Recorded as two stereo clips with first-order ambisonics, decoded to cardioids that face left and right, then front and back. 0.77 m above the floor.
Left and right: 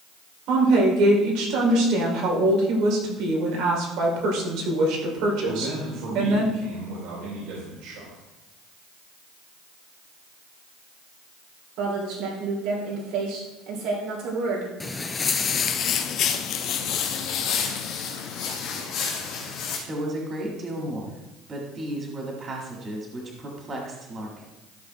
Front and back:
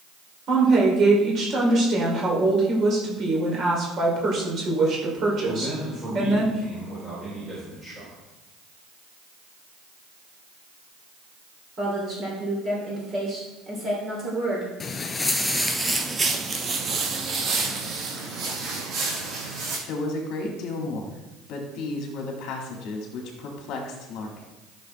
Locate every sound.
0.5 s a woman speaking: 125° right, 3 m
5.4 s a man speaking: 110° right, 3.5 m
11.8 s a woman speaking: 120° right, 3 m
14.8 s footsteps: 20° left, 0.8 m; by 19.8 s 130° left, 2.5 m
19.9 s a woman speaking: 25° right, 1.7 m